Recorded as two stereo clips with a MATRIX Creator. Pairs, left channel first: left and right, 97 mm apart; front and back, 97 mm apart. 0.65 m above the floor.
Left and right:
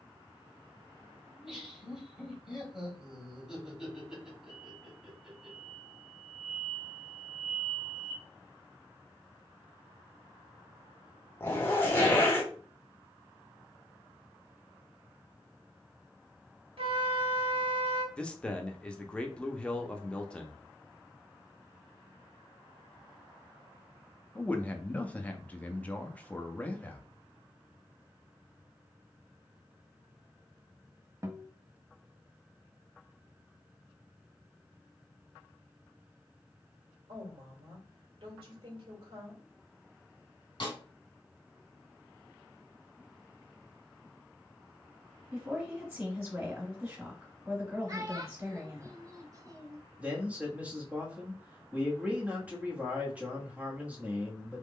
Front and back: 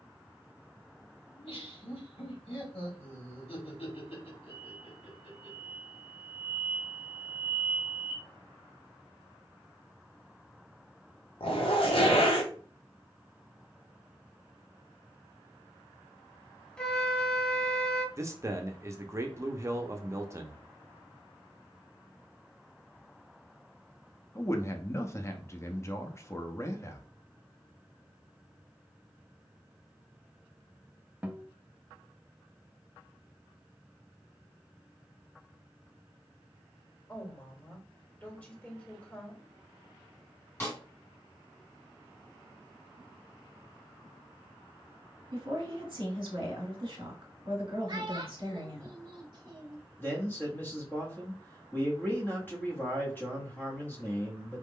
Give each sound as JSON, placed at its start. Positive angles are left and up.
{"t": 1.3, "sound": "laughter", "azimuth_deg": -5, "distance_m": 2.5}
{"t": 4.5, "sound": "an explosion", "azimuth_deg": 35, "distance_m": 1.7}
{"t": 11.4, "sound": "a zipper", "azimuth_deg": 25, "distance_m": 0.9}
{"t": 16.8, "sound": "a flute", "azimuth_deg": -80, "distance_m": 0.8}
{"t": 18.1, "sound": "a man speaking", "azimuth_deg": 155, "distance_m": 0.6}
{"t": 24.4, "sound": "a man speaking", "azimuth_deg": 30, "distance_m": 0.6}
{"t": 31.2, "sound": "a guitar", "azimuth_deg": -115, "distance_m": 0.5}
{"t": 37.1, "sound": "a woman speaking", "azimuth_deg": -75, "distance_m": 2.0}
{"t": 40.6, "sound": "a snare drum", "azimuth_deg": 65, "distance_m": 1.9}
{"t": 45.3, "sound": "a woman speaking", "azimuth_deg": -155, "distance_m": 1.7}
{"t": 47.9, "sound": "a child speaking", "azimuth_deg": -140, "distance_m": 0.8}
{"t": 50.0, "sound": "a man speaking", "azimuth_deg": -35, "distance_m": 1.1}